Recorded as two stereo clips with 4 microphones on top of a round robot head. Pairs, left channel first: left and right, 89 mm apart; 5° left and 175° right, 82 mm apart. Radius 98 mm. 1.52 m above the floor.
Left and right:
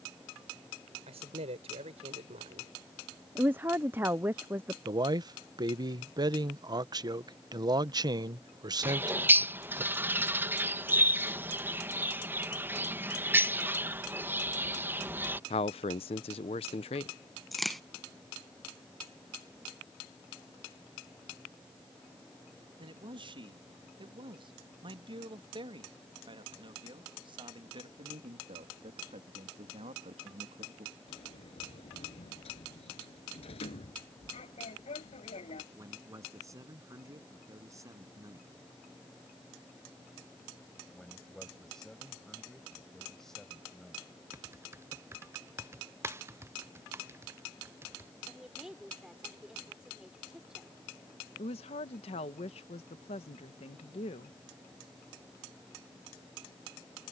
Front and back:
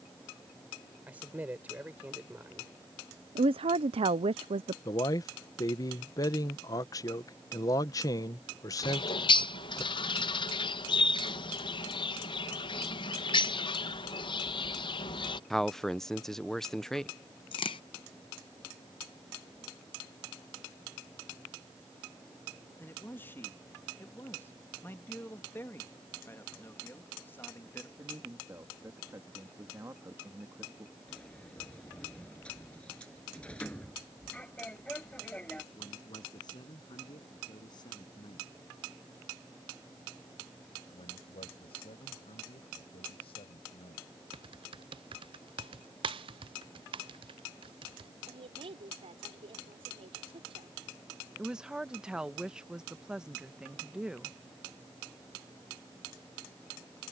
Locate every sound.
1.1 s a man speaking: 95° right
3.4 s a woman speaking: 160° right
4.8 s a man speaking: 45° right
8.8 s a bird: 20° right
15.5 s a man speaking: 90° left
17.5 s a crack: straight ahead
22.8 s a man speaking: 60° right
28.0 s a man speaking: 105° right
31.1 s a sliding door: 85° left
35.7 s a man speaking: 35° right
40.9 s a man speaking: 5° left
44.3 s typing on a keyboard: 155° right
48.3 s a woman speaking: 175° right
51.4 s a woman speaking: 105° left